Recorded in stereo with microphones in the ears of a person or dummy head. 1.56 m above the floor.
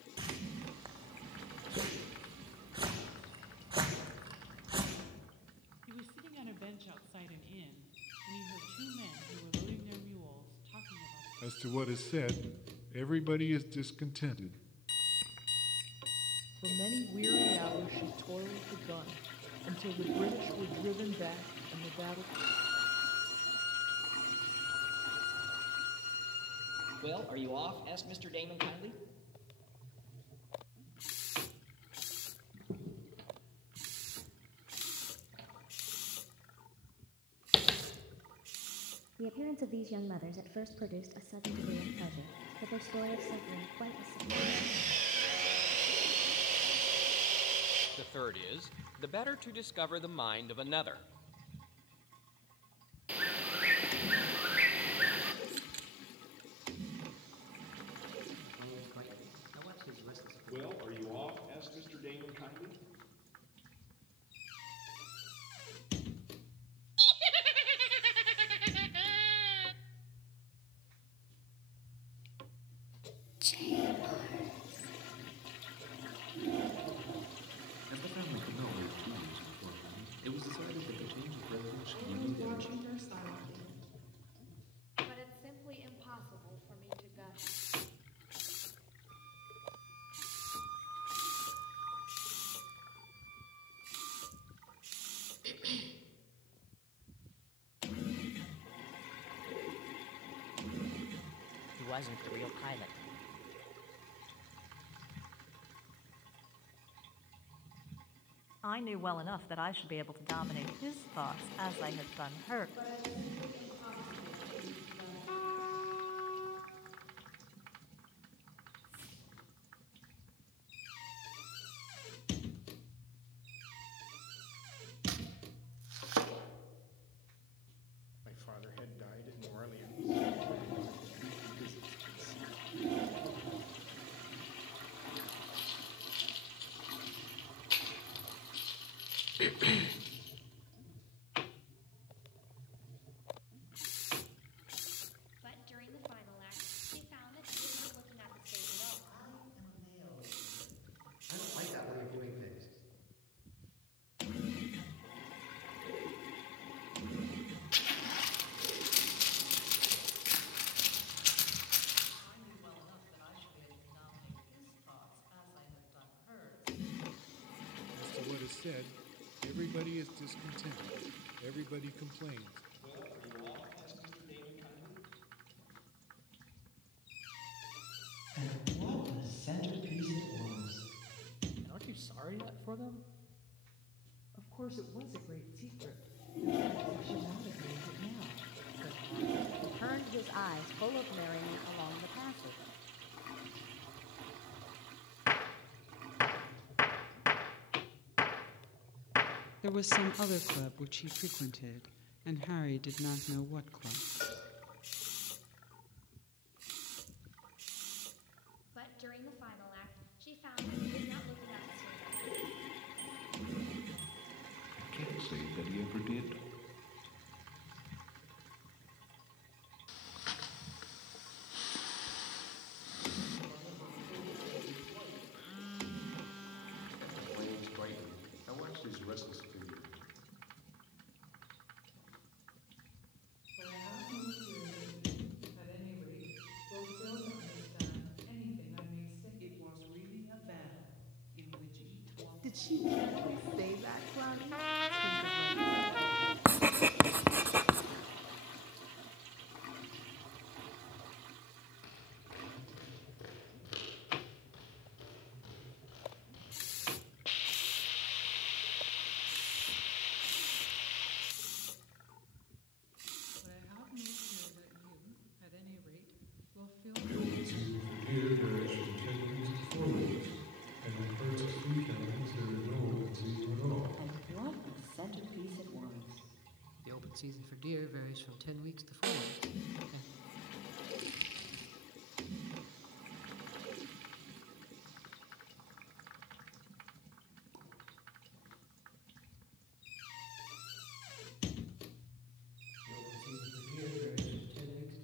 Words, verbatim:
He was sitting on a bench outside an inn when he heard two men who were loading their mules talking about... As to what is said, everybody is discontented. For many weary hours she toiled the gun, until the British were driven back and the battle... Well, are you off? Asked Mister Damon kindly. The appearance of these young mothers at first produced a sudden degree of pleasure, but their story of suffering quite a second. The third is, the better to discover the mind of another. Well, are you off? Asked Mister Damon kindly. Wasn't the real pilot. I knew well enough that I should be able to dominate his thoughts as I had done hers. My father had died in New Orleans. But during the final act, they found that he was not looking at the stage at all. I am a male. I don't like that way of doing things. I knew well enough that I should be able to dominate his thoughts as I had done hers. As to what is said, everybody is discontented. Everybody complains. Well, are you off? Asked Mister Damon kindly. And what a centerpiece it was. And aren't you sorry for them? Of course it was a great secret. I should not have made it now. He turned his eyes full of merriment along the passage. There was some other club which he frequented, and Harry did not know what club. But during the final act, she found that he was not looking at the stage. I can't say that he ever did. Restless figure. For half a year, at any rate, both don't understand anything I may say. It was really a battle in which each one... Did she really say that, Cloudy? Season for deer varies from ten weeks to four weeks.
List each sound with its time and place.
0.2 s a whoosh: 20° right (ahead or behind), 2.5 m
5.9 s a woman speaking: 30° right (ahead or behind), 1.6 m
11.4 s a man speaking: 5° left (ahead or behind), 0.6 m
14.9 s an alarm clock: 25° left (ahead or behind), 1.5 m
16.6 s a woman speaking: 20° right (ahead or behind), 1.2 m
22.3 s a violin: 55° left (ahead or behind), 9 m
27.0 s a man speaking: 35° right (ahead or behind), 2.5 m
32.5 s a crack: 55° right (ahead or behind), 1.9 m
37.5 s tapping: centre (ahead or behind), 1.5 m
39.2 s a woman speaking: 40° right (ahead or behind), 0.8 m
44.3 s sawing: 45° right (ahead or behind), 3.5 m
48.0 s a man speaking: 25° left (ahead or behind), 0.6 m
53.1 s a bird: 10° right (ahead or behind), 1.4 m
55.4 s a crack: 45° right (ahead or behind), 0.8 m
58.3 s a man speaking: 85° right, 1.9 m
60.5 s a man speaking: 15° right (ahead or behind), 3.5 m
67.0 s laughter: 35° right (ahead or behind), 0.5 m
73.4 s whispering: 50° left (ahead or behind), 0.9 m
77.9 s a man speaking: 75° right (ahead or behind), 2.5 m
81.9 s a woman speaking: 50° right (ahead or behind), 6 m
85.1 s a woman speaking: 10° right (ahead or behind), 4.5 m
89.1 s a flute: 55° right (ahead or behind), 6 m
95.4 s a cough: 75° right (ahead or behind), 2 m
101.8 s a man speaking: 20° left (ahead or behind), 0.7 m
108.6 s a woman speaking: 15° left (ahead or behind), 0.9 m
112.8 s a woman speaking: 70° left (ahead or behind), 7 m
115.3 s a trumpet: 35° left (ahead or behind), 5.5 m
118.8 s a whoosh: 5° right (ahead or behind), 4 m
125.1 s chopping: 60° right (ahead or behind), 1.3 m
128.2 s a man speaking: 70° left (ahead or behind), 2.5 m
135.2 s keys jangling: 20° left (ahead or behind), 3.5 m
139.4 s a cough: 30° left (ahead or behind), 0.6 m
145.4 s a woman speaking: 45° left (ahead or behind), 3 m
149.1 s a man speaking: 80° left, 8.5 m
151.3 s a man speaking: 80° right, 5.5 m
157.7 s a zipper: 50° left (ahead or behind), 3 m
162.2 s a woman speaking: 75° left (ahead or behind), 6.5 m
168.0 s a man speaking: 55° right (ahead or behind), 0.8 m
172.8 s a man speaking: 35° left (ahead or behind), 8 m
178.3 s a woman speaking: 55° left (ahead or behind), 9.5 m
181.6 s a man speaking: 25° right (ahead or behind), 2 m
184.3 s a woman speaking: 15° left (ahead or behind), 2.5 m
189.6 s a woman speaking: 70° left (ahead or behind), 1.0 m
195.3 s a gunshot: 15° left (ahead or behind), 0.9 m
199.6 s a woman speaking: 55° left (ahead or behind), 0.7 m
204.2 s a cowbell: 50° left (ahead or behind), 3 m
208.8 s a woman speaking: 85° left, 4 m
212.1 s a bell: 10° right (ahead or behind), 1.2 m
214.8 s a man speaking: 10° left (ahead or behind), 2.5 m
219.9 s breathing: 70° left (ahead or behind), 1.7 m
223.5 s a man speaking: 20° right (ahead or behind), 7 m
225.3 s a phone buzzing: 5° right (ahead or behind), 1.3 m
227.0 s a man speaking: 80° left, 3.5 m
233.6 s a woman speaking: 35° left (ahead or behind), 8 m
239.4 s a woman speaking: 45° right (ahead or behind), 4.5 m
242.4 s a woman speaking: 65° right (ahead or behind), 0.9 m
244.5 s a trumpet: centre (ahead or behind), 0.5 m
246.4 s writing: 5° right (ahead or behind), 0.5 m
251.8 s footsteps: 60° left (ahead or behind), 6.5 m; by 256.9 s 80° left, 10 m
257.2 s a hiss: 35° left (ahead or behind), 1.0 m
263.4 s a woman speaking: 70° right (ahead or behind), 2.5 m
267.1 s a man speaking: 40° right (ahead or behind), 6.5 m
274.0 s a woman speaking: 20° right (ahead or behind), 3 m
276.9 s a man speaking: 80° right, 1.2 m
279.0 s a snare drum: 50° right (ahead or behind), 1.6 m
280.9 s crumpling: 15° right (ahead or behind), 1.9 m
287.5 s a pop: 85° right, 3.5 m
292.9 s a man speaking: 30° right (ahead or behind), 9.5 m